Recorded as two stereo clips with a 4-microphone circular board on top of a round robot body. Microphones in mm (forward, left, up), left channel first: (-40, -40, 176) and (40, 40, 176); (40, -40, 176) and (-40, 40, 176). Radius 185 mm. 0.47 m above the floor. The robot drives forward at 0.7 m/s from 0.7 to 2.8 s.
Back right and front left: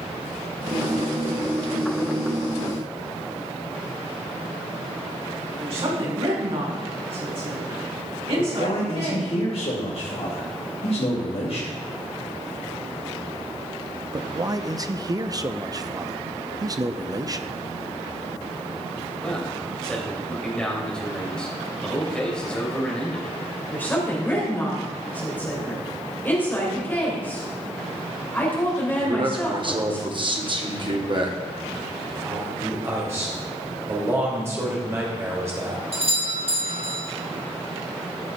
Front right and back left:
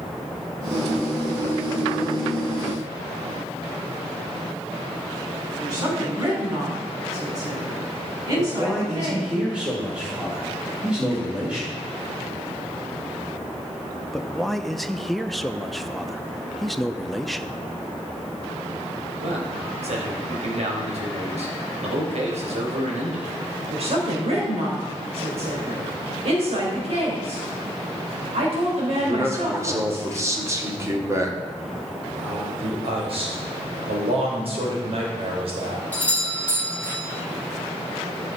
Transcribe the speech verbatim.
There's something written on it, said Sarah. Inside. Why is he here so much, Father? He's no relation. But why is he here so much, Father? He's no relation. Well, said he, looking down at his remains, the whole case is over and ended. There's something written on it, said Cedric. Inside the case. I told the man myself. myself was since he came back. Oh, you ice. A long and sordid nightmare was that.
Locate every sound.
5.6 s a woman speaking: 80° left, 5.5 m
8.3 s a man speaking: 145° right, 2.5 m
14.1 s a man speaking: 45° left, 0.9 m
19.2 s a man speaking: 145° left, 3.5 m
23.7 s a woman speaking: 155° left, 3 m
29.0 s a man speaking: 75° left, 2.0 m
32.2 s a man speaking: 110° left, 3 m
35.9 s a doorbell: 30° left, 3 m